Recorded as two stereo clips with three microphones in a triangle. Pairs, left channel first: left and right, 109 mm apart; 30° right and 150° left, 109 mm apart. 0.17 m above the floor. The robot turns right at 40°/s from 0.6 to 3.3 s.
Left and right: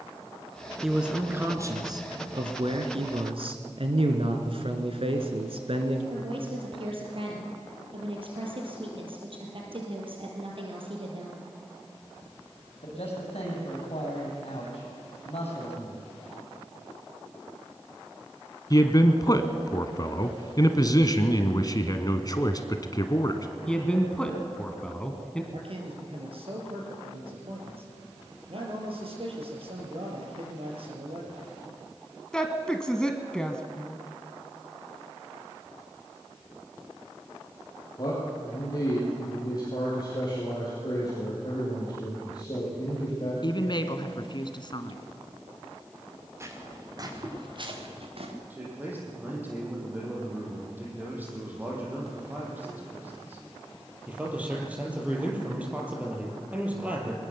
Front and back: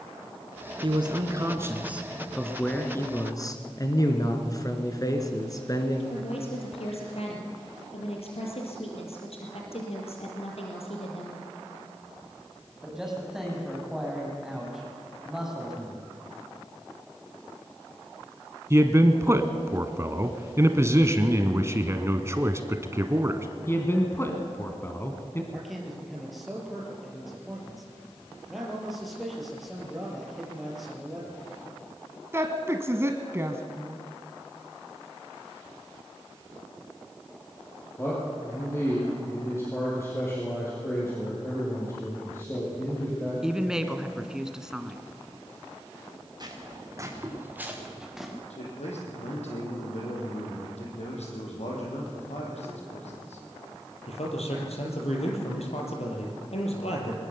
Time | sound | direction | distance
0.8 | a man speaking | straight behind | 2.5 m
6.1 | a woman speaking | 55° right | 3.5 m
12.8 | a man speaking | 65° left | 7 m
18.7 | a man speaking | 105° left | 1.2 m
23.7 | a man speaking | 15° left | 1.7 m
25.5 | a man speaking | 120° right | 5 m
32.3 | a woman speaking | 160° left | 1.1 m
38.0 | a man speaking | 35° left | 6 m
43.4 | a woman speaking | 70° left | 1.4 m
46.4 | footsteps | 155° right | 4.5 m
48.5 | a man speaking | 15° right | 6.5 m
54.1 | a man speaking | 15° right | 4.5 m